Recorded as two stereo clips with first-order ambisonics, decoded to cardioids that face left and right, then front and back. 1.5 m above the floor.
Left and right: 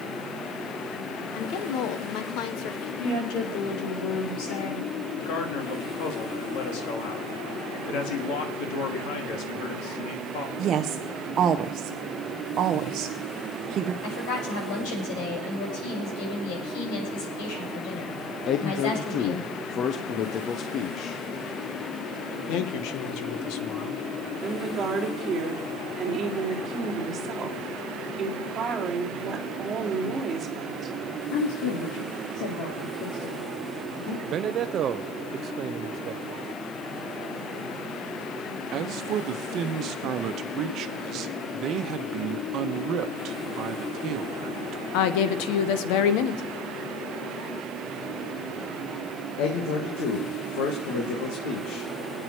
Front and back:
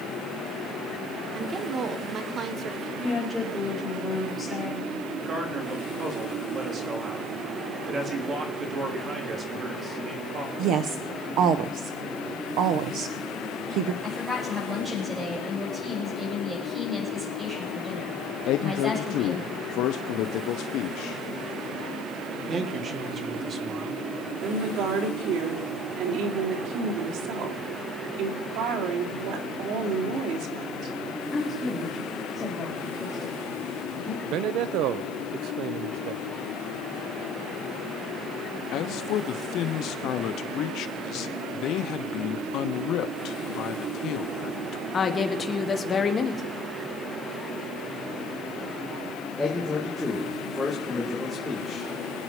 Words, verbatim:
I'm getting old. My clients are... You entered the little room, Sam. Gardner looked puzzled and let us go out. But as he locked the door behind us, we heard his name call. Yes, always. Always. He would... I forgot to have luncheon today, and your team is giving me a keen anticipation for dinner. eight thirty-two, first political speech. Thank you, she answered with a smile. Then the guard appeared, and even the king himself, inquiring what all the noise meant. I'm huge, said Barton. Benedetto, exclaimed the inspector. As for the thin scarlet breeches, they had been unripped by the tailor. I gave it to you this very minute. eighteen thirty-two, first political speech.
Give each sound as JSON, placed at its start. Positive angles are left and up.
{"t": 1.3, "sound": "a woman speaking", "azimuth_deg": 120, "distance_m": 1.1}
{"t": 3.0, "sound": "a woman speaking", "azimuth_deg": 90, "distance_m": 6.0}
{"t": 5.2, "sound": "a man speaking", "azimuth_deg": 120, "distance_m": 2.5}
{"t": 10.6, "sound": "a woman speaking", "azimuth_deg": -145, "distance_m": 0.7}
{"t": 14.0, "sound": "a woman speaking", "azimuth_deg": 105, "distance_m": 7.0}
{"t": 18.5, "sound": "a man speaking", "azimuth_deg": 40, "distance_m": 0.7}
{"t": 22.5, "sound": "a man speaking", "azimuth_deg": 115, "distance_m": 1.5}
{"t": 24.4, "sound": "a woman speaking", "azimuth_deg": -160, "distance_m": 3.0}
{"t": 31.3, "sound": "a woman speaking", "azimuth_deg": 85, "distance_m": 3.5}
{"t": 34.2, "sound": "a man speaking", "azimuth_deg": -145, "distance_m": 0.7}
{"t": 38.7, "sound": "a man speaking", "azimuth_deg": -45, "distance_m": 1.0}
{"t": 44.9, "sound": "a woman speaking", "azimuth_deg": 70, "distance_m": 1.3}
{"t": 49.4, "sound": "a man speaking", "azimuth_deg": 90, "distance_m": 2.5}